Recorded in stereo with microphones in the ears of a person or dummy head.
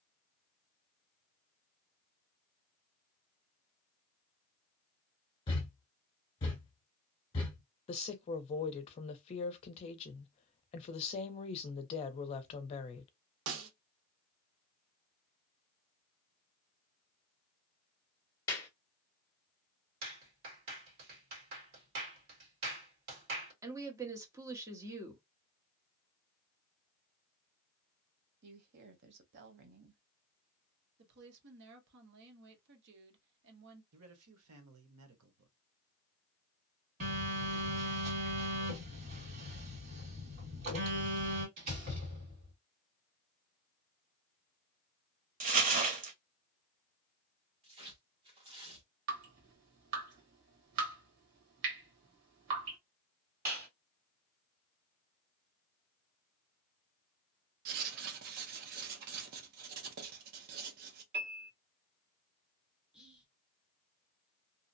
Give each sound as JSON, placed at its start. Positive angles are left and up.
{"t": 5.5, "sound": "a thud", "side_deg": 25, "distance_m": 1.4}
{"t": 7.9, "sound": "a woman speaking", "side_deg": 35, "distance_m": 0.6}
{"t": 13.5, "sound": "a snare drum", "side_deg": -80, "distance_m": 0.6}
{"t": 18.5, "sound": "a clap", "side_deg": 20, "distance_m": 1.0}
{"t": 20.0, "sound": "a clap", "side_deg": -60, "distance_m": 1.7}
{"t": 23.6, "sound": "a woman speaking", "side_deg": -20, "distance_m": 0.8}
{"t": 28.4, "sound": "a woman speaking", "side_deg": -60, "distance_m": 0.8}
{"t": 31.0, "sound": "a woman speaking", "side_deg": -65, "distance_m": 0.9}
{"t": 33.9, "sound": "a man speaking", "side_deg": -85, "distance_m": 0.9}
{"t": 37.0, "sound": "a phone buzzing", "side_deg": -50, "distance_m": 1.9}
{"t": 41.6, "sound": "a door slam", "side_deg": -50, "distance_m": 2.0}
{"t": 45.4, "sound": "crumpling", "side_deg": -40, "distance_m": 0.6}
{"t": 47.6, "sound": "tearing paper", "side_deg": -25, "distance_m": 0.9}
{"t": 49.1, "sound": "dripping", "side_deg": -65, "distance_m": 1.2}
{"t": 53.5, "sound": "a clap", "side_deg": -50, "distance_m": 2.0}
{"t": 57.6, "sound": "writing", "side_deg": -55, "distance_m": 0.6}
{"t": 61.1, "sound": "a piano", "side_deg": -40, "distance_m": 1.4}
{"t": 62.9, "sound": "whispering", "side_deg": -5, "distance_m": 1.1}